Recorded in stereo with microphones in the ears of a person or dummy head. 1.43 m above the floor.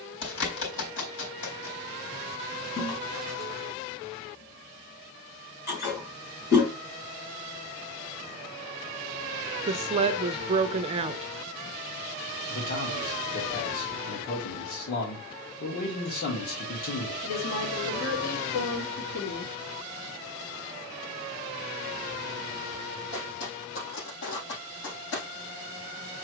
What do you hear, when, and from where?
0.2 s a bird: 75° left (ahead or behind), 4.5 m
2.8 s a toilet flushing: 60° left (ahead or behind), 2.5 m
9.7 s a woman speaking: 40° right (ahead or behind), 0.6 m
12.5 s a man speaking: 50° left (ahead or behind), 2.5 m
17.2 s a woman speaking: 80° left, 3 m
23.1 s footsteps: 65° left (ahead or behind), 3.5 m; by 25.3 s 70° left (ahead or behind), 4.5 m